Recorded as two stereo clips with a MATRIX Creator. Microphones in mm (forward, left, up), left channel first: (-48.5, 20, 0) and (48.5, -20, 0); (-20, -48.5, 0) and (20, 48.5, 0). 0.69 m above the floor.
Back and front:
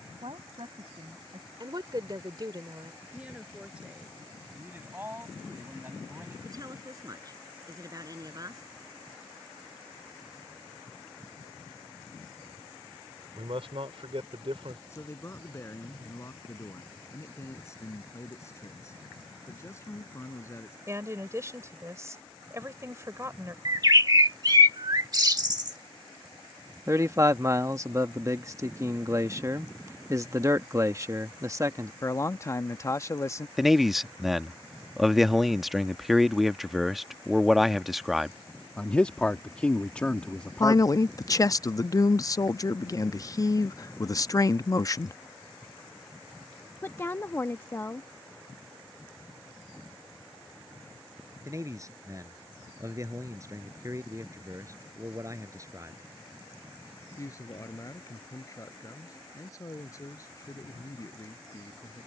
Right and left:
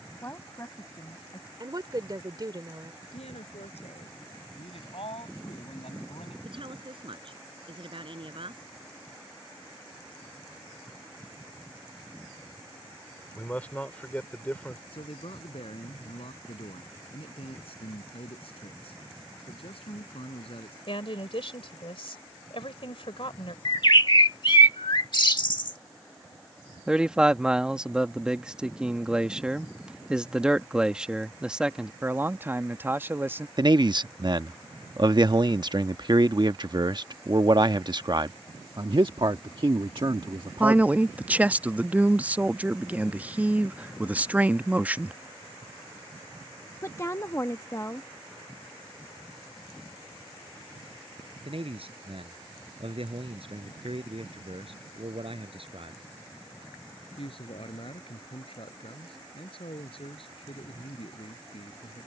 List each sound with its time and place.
0.2 s a woman speaking: 50° right; by 1.5 s 55° right
1.6 s a woman speaking: 20° left
3.0 s a woman speaking: 100° right
4.6 s a man speaking: 90° right
6.5 s a woman speaking: 30° left
13.4 s a man speaking: 35° right
14.9 s a man speaking: 140° right
20.9 s a woman speaking: 85° right
23.6 s a bird: 70° right
26.9 s a man speaking: 5° right
32.0 s a man speaking: 120° left
33.6 s a man speaking: 65° left
38.8 s a man speaking: 80° left
40.6 s a man speaking: 135° left
46.8 s a woman speaking: 155° right
51.5 s a man speaking: 35° left
57.2 s a man speaking: 145° right